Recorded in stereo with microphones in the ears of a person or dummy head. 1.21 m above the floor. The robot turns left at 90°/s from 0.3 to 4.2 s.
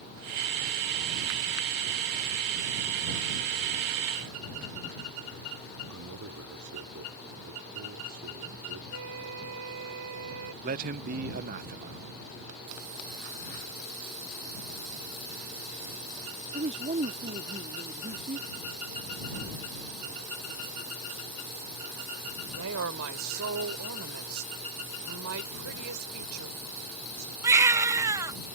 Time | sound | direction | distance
5.9 | a man speaking | 80° right | ?
8.9 | a flute | 75° right (ahead or behind) | ?
10.6 | a man speaking | 40° right (ahead or behind) | ?
16.5 | a man speaking | 35° right (ahead or behind) | ?
22.5 | a woman speaking | 75° right (ahead or behind) | ?
27.4 | a baby crying | 15° right (ahead or behind) | ?